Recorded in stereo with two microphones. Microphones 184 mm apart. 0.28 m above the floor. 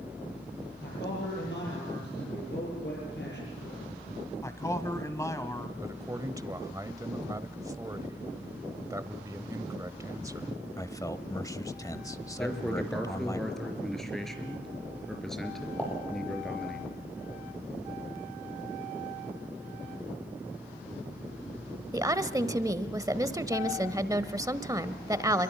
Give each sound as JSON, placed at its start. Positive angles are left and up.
{"t": 0.8, "sound": "a man speaking", "side_deg": 65, "distance_m": 8.0}
{"t": 4.4, "sound": "a man speaking", "side_deg": 15, "distance_m": 1.6}
{"t": 5.8, "sound": "a man speaking", "side_deg": -20, "distance_m": 1.0}
{"t": 10.8, "sound": "a man speaking", "side_deg": 20, "distance_m": 1.0}
{"t": 12.4, "sound": "a man speaking", "side_deg": 0, "distance_m": 3.5}
{"t": 15.8, "sound": "a pop", "side_deg": 5, "distance_m": 7.5}
{"t": 21.9, "sound": "a woman speaking", "side_deg": -20, "distance_m": 1.0}